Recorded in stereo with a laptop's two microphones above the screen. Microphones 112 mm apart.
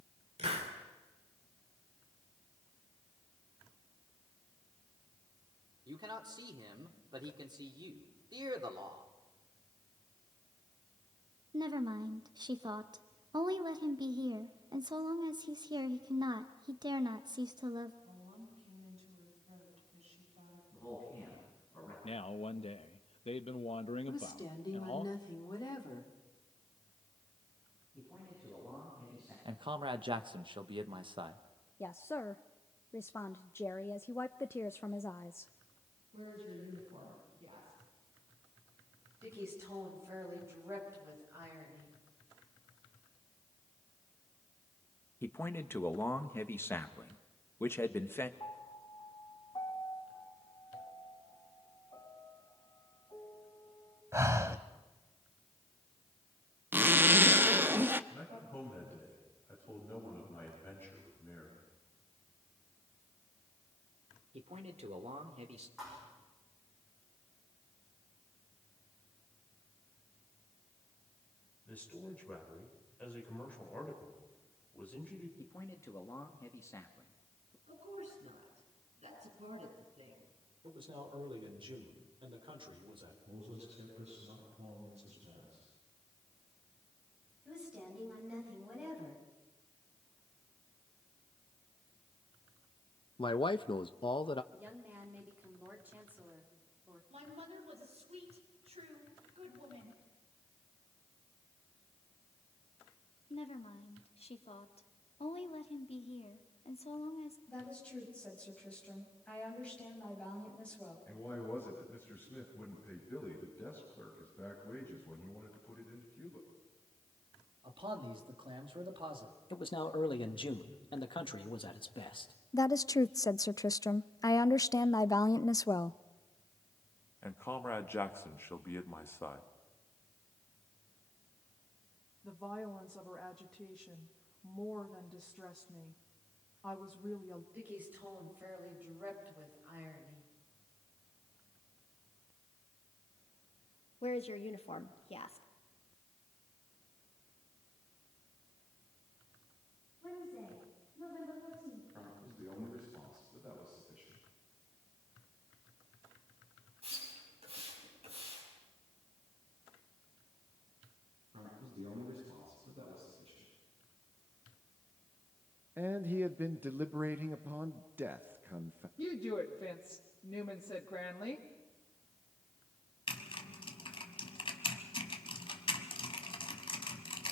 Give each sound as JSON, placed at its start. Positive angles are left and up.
{"t": 0.4, "sound": "a hiss", "side_deg": -70, "distance_m": 2.5}
{"t": 5.9, "sound": "a man speaking", "side_deg": -40, "distance_m": 2.5}
{"t": 11.5, "sound": "a woman speaking", "side_deg": -40, "distance_m": 1.0}
{"t": 18.0, "sound": "a woman speaking", "side_deg": -85, "distance_m": 9.0}
{"t": 20.7, "sound": "a man speaking", "side_deg": 25, "distance_m": 8.5}
{"t": 22.0, "sound": "a man speaking", "side_deg": 65, "distance_m": 0.7}
{"t": 24.1, "sound": "a woman speaking", "side_deg": 40, "distance_m": 2.0}
{"t": 27.9, "sound": "a man speaking", "side_deg": -5, "distance_m": 8.0}
{"t": 29.4, "sound": "a man speaking", "side_deg": -50, "distance_m": 1.0}
{"t": 31.8, "sound": "a woman speaking", "side_deg": 20, "distance_m": 0.5}
{"t": 36.1, "sound": "a woman speaking", "side_deg": -65, "distance_m": 8.0}
{"t": 39.2, "sound": "a woman speaking", "side_deg": -20, "distance_m": 6.5}
{"t": 45.2, "sound": "a man speaking", "side_deg": 20, "distance_m": 1.4}
{"t": 48.4, "sound": "a piano", "side_deg": 40, "distance_m": 3.5}
{"t": 54.1, "sound": "breathing", "side_deg": -25, "distance_m": 0.9}
{"t": 56.7, "sound": "a zipper", "side_deg": -20, "distance_m": 0.9}
{"t": 58.1, "sound": "a man speaking", "side_deg": 20, "distance_m": 6.0}
{"t": 64.3, "sound": "a man speaking", "side_deg": -85, "distance_m": 2.5}
{"t": 65.8, "sound": "a thud", "side_deg": 0, "distance_m": 9.0}
{"t": 71.7, "sound": "a man speaking", "side_deg": 15, "distance_m": 4.5}
{"t": 75.4, "sound": "a man speaking", "side_deg": 25, "distance_m": 1.1}
{"t": 77.7, "sound": "a woman speaking", "side_deg": -85, "distance_m": 9.5}
{"t": 80.6, "sound": "a man speaking", "side_deg": -50, "distance_m": 4.0}
{"t": 83.2, "sound": "a man speaking", "side_deg": -80, "distance_m": 8.5}
{"t": 87.5, "sound": "a woman speaking", "side_deg": -5, "distance_m": 7.0}
{"t": 93.2, "sound": "a man speaking", "side_deg": 50, "distance_m": 0.6}
{"t": 94.5, "sound": "a woman speaking", "side_deg": -15, "distance_m": 2.5}
{"t": 97.1, "sound": "a woman speaking", "side_deg": -70, "distance_m": 5.5}
{"t": 103.3, "sound": "a woman speaking", "side_deg": 65, "distance_m": 1.6}
{"t": 107.5, "sound": "a woman speaking", "side_deg": 10, "distance_m": 6.5}
{"t": 111.1, "sound": "a man speaking", "side_deg": 20, "distance_m": 5.0}
{"t": 117.6, "sound": "a man speaking", "side_deg": -50, "distance_m": 2.0}
{"t": 119.5, "sound": "a man speaking", "side_deg": 50, "distance_m": 1.7}
{"t": 122.5, "sound": "a woman speaking", "side_deg": 30, "distance_m": 0.5}
{"t": 127.2, "sound": "a man speaking", "side_deg": 20, "distance_m": 1.0}
{"t": 132.2, "sound": "a woman speaking", "side_deg": 5, "distance_m": 1.5}
{"t": 137.5, "sound": "a woman speaking", "side_deg": -15, "distance_m": 5.0}
{"t": 144.0, "sound": "a woman speaking", "side_deg": 65, "distance_m": 1.3}
{"t": 150.0, "sound": "a woman speaking", "side_deg": 25, "distance_m": 7.5}
{"t": 151.9, "sound": "a man speaking", "side_deg": -10, "distance_m": 5.5}
{"t": 156.8, "sound": "a splash", "side_deg": -60, "distance_m": 6.5}
{"t": 161.3, "sound": "a man speaking", "side_deg": -65, "distance_m": 8.0}
{"t": 165.8, "sound": "a man speaking", "side_deg": -20, "distance_m": 0.7}
{"t": 169.0, "sound": "a woman speaking", "side_deg": 30, "distance_m": 2.0}
{"t": 173.1, "sound": "typing on a keyboard", "side_deg": 50, "distance_m": 1.4}